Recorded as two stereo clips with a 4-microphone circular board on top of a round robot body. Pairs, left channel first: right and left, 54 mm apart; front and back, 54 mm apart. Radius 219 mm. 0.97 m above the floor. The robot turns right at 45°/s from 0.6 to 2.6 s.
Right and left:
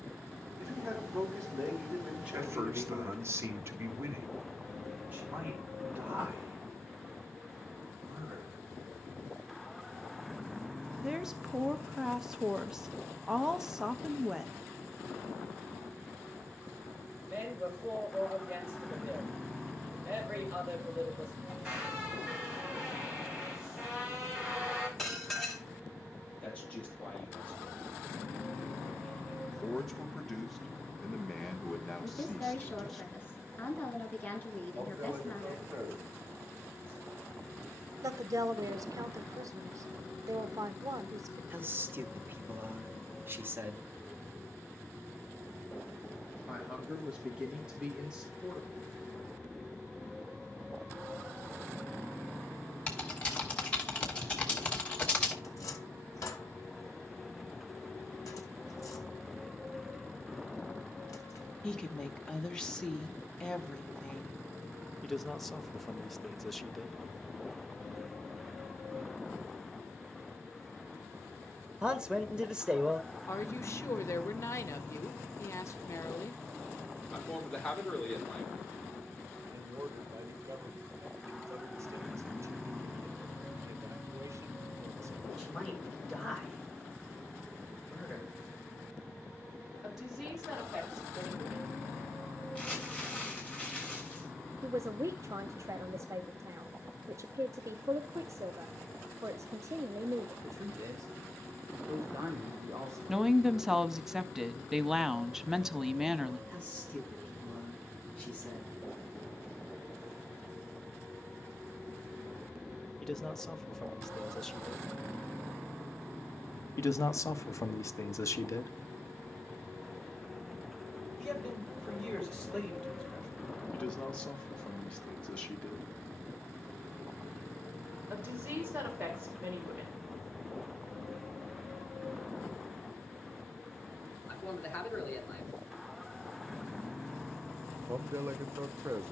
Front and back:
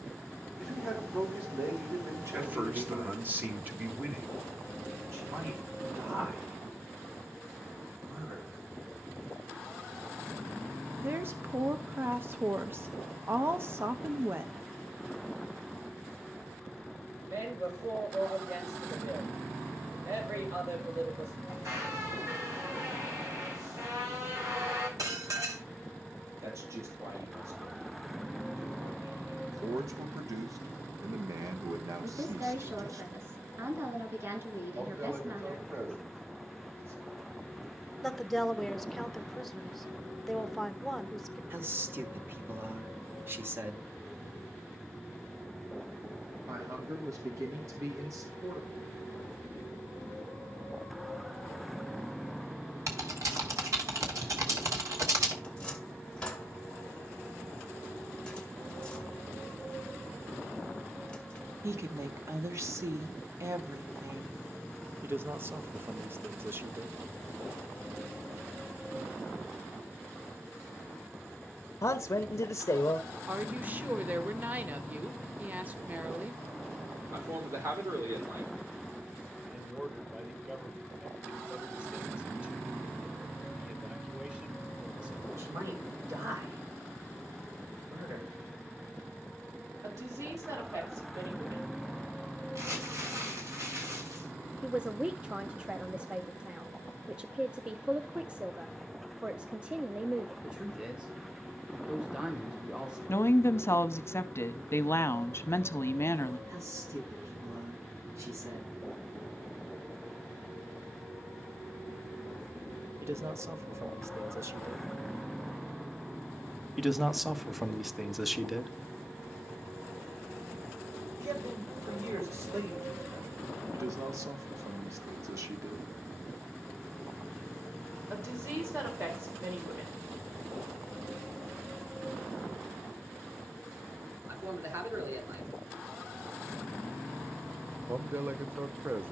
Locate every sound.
0.6 s a man speaking: 85° left, 5 m; by 3.2 s 175° left, 5 m
2.3 s a man speaking: 115° left, 1.9 m; by 4.3 s 125° left, 1.9 m
5.1 s a man speaking: 150° left, 3.5 m
11.0 s a woman speaking: 165° left, 0.9 m
17.2 s a man speaking: 160° left, 5.5 m
21.5 s a squeak: 165° left, 3.5 m
25.0 s dishes clattering: 175° right, 2.5 m
26.4 s a man speaking: 155° right, 8 m
29.4 s a man speaking: 175° right, 0.6 m
32.0 s a woman speaking: 145° right, 2.5 m
34.7 s a man speaking: 145° left, 5 m
38.0 s a woman speaking: 85° left, 0.8 m
41.5 s a man speaking: 135° left, 1.5 m
46.5 s a man speaking: 165° left, 1.5 m
52.9 s typing on a keyboard: 160° right, 0.8 m
55.4 s a cupboard door: 70° right, 0.7 m
61.6 s a woman speaking: 165° right, 1.4 m
65.0 s a man speaking: 175° right, 0.9 m
71.8 s a man speaking: 10° left, 0.5 m
73.3 s a woman speaking: 125° right, 1.0 m
77.1 s a man speaking: 165° right, 3 m
79.4 s a man speaking: 110° left, 1.9 m
85.4 s a man speaking: 175° right, 6.5 m
89.8 s a woman speaking: 175° left, 6 m
92.5 s crumpling: 160° right, 7 m
94.6 s a man speaking: 110° left, 0.6 m
100.4 s a man speaking: 110° left, 2.0 m
103.1 s a woman speaking: 10° left, 0.9 m
106.5 s a man speaking: 165° right, 8 m
113.0 s a man speaking: 170° right, 1.0 m
116.8 s a man speaking: 95° right, 1.1 m
121.2 s a man speaking: 170° right, 5 m
123.7 s a man speaking: 160° right, 1.6 m
128.1 s a woman speaking: 145° left, 4.5 m
134.3 s a man speaking: 150° right, 3.5 m
137.9 s a man speaking: 130° left, 0.5 m